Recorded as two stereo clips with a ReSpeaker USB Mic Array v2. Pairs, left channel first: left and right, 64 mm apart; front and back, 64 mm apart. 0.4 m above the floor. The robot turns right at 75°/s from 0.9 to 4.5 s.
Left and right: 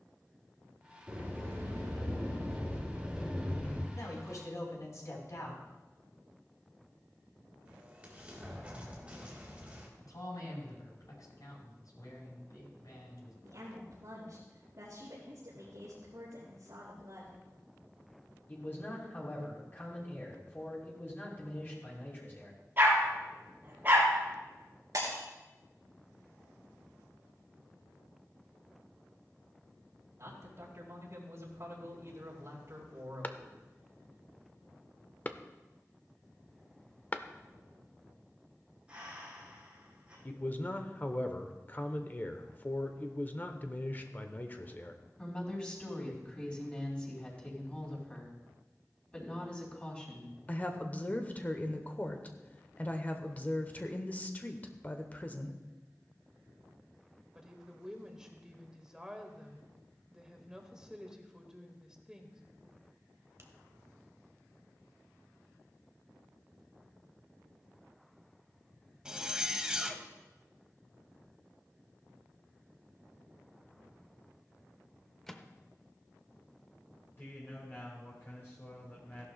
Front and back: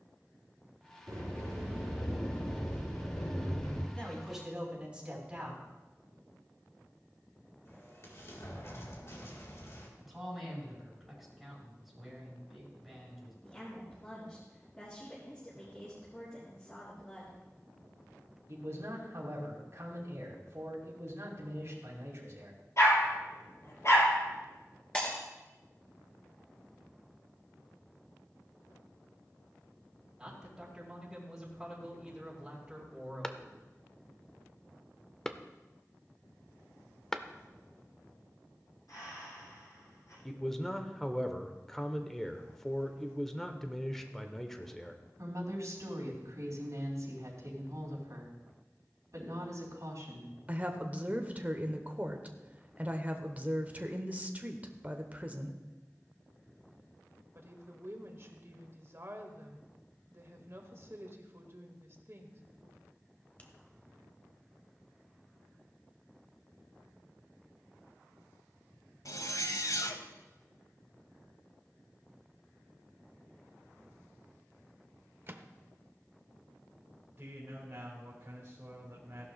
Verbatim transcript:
Now he pushed it open and stepped out. A tall man with a perplexed countenance, wearing big bandages. The animal plunged. Bathsheba instantly gazed towards it and saw the blood. It was not, however, common air, for it was not diminished by nitrous air. Not that Doctor Monaghan was a prodigal either of laughter or of food. It was not, however, common air, for it was not diminished by nitrous air. Her mother's story of crazy Nancy had taken hold of her, but not as a caution. I have observed her in the court, and I have observed her in the street by the prison. But if the women should even desire them, they have no facility for doing these things. Do you know now what kind of soil that Matt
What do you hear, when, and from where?
1.1 s a sliding door: 170° right, 6 m; by 3.8 s 40° left, 6 m
3.9 s a man speaking: 65° left, 3.5 m; by 5.6 s 110° left, 3.5 m
7.7 s an explosion: 25° right, 2.5 m
10.0 s a man speaking: 95° left, 6 m
13.4 s a woman speaking: 70° right, 4 m
18.5 s a man speaking: 140° left, 3 m
22.8 s a dog barking: 35° right, 3.5 m
24.9 s breaking glass: 75° right, 3 m
30.2 s a man speaking: 100° right, 2.5 m
33.2 s a clap: 70° left, 0.6 m
38.9 s breathing: 15° right, 4.5 m
40.2 s a man speaking: 80° left, 0.9 m
45.2 s a woman speaking: 160° left, 3.5 m
50.5 s a woman speaking: 135° left, 0.9 m
57.4 s a woman speaking: 165° right, 1.6 m
63.4 s a finger snap: 60° right, 1.3 m
69.0 s a zipper: 15° right, 0.9 m
75.3 s a microwave: 170° left, 0.6 m
77.2 s a man speaking: 130° left, 3 m